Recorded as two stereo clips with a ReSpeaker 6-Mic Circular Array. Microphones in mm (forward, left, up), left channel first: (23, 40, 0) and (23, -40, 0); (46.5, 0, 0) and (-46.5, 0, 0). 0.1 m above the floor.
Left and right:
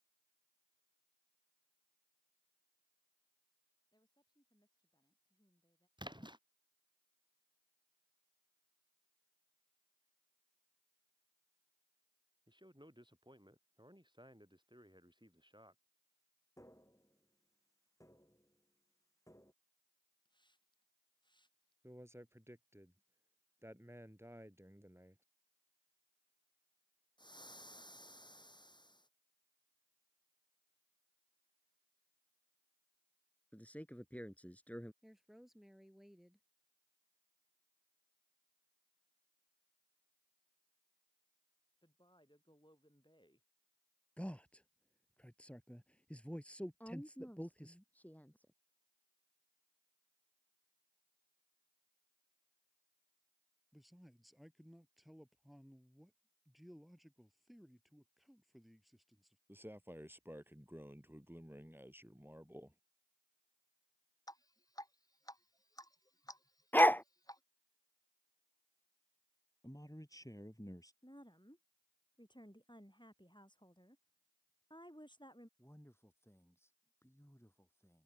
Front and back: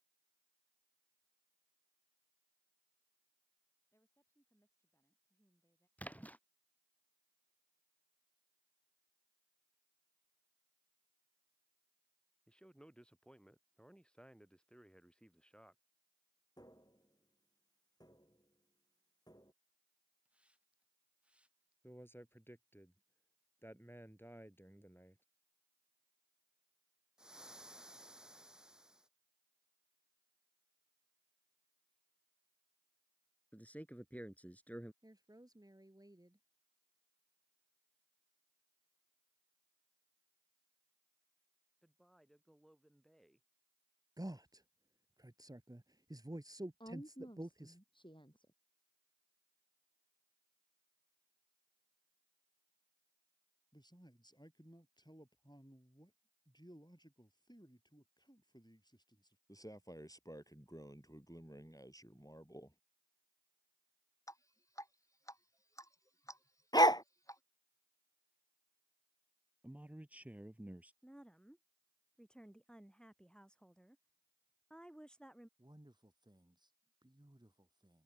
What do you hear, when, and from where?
3.9 s a woman speaking: 60° left
6.0 s a splash: 75° right
12.5 s a man speaking: 80° right
16.6 s tapping: 45° left
20.2 s a hiss: 105° left
21.8 s a man speaking: 55° right
27.2 s frying: 100° left
33.5 s a man speaking: 50° left
35.0 s a woman speaking: 175° right
41.8 s a woman speaking: 85° left
44.2 s a man speaking: 160° left
46.8 s a woman speaking: 20° left
53.7 s a man speaking: straight ahead
59.5 s a man speaking: 35° right
64.3 s dripping: 55° left
66.7 s a dog barking: 30° left
69.6 s a man speaking: 110° left
71.0 s a woman speaking: 80° left
75.6 s a man speaking: 145° left